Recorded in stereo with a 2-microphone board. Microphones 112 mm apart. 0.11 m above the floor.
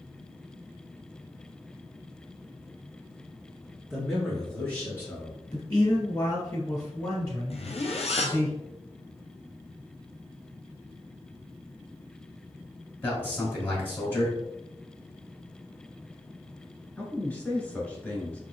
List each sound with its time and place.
3.9 s a man speaking: 5° right (ahead or behind), 2.0 m; by 5.3 s 30° left (ahead or behind), 2 m
5.5 s a man speaking: 15° left (ahead or behind), 1.2 m
7.5 s a zipper: 65° left (ahead or behind), 0.6 m
13.0 s a man speaking: 20° left (ahead or behind), 1.4 m
17.0 s a man speaking: 15° left (ahead or behind), 1.1 m